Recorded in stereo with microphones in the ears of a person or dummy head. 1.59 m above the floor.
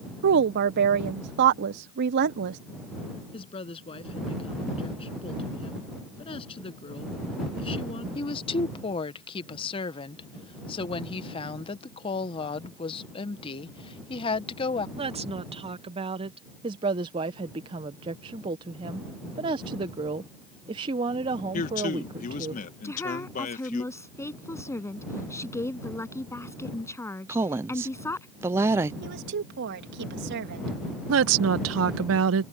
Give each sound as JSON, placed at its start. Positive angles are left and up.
{"t": 0.2, "sound": "a woman speaking", "side_deg": -60}
{"t": 3.3, "sound": "a woman speaking", "side_deg": 30}
{"t": 8.2, "sound": "a woman speaking", "side_deg": 25}
{"t": 15.0, "sound": "a woman speaking", "side_deg": -30}
{"t": 16.6, "sound": "a woman speaking", "side_deg": -30}
{"t": 21.5, "sound": "a man speaking", "side_deg": 40}
{"t": 22.8, "sound": "a woman speaking", "side_deg": 15}
{"t": 27.3, "sound": "a woman speaking", "side_deg": -20}
{"t": 29.0, "sound": "a woman speaking", "side_deg": -65}
{"t": 31.1, "sound": "a woman speaking", "side_deg": -70}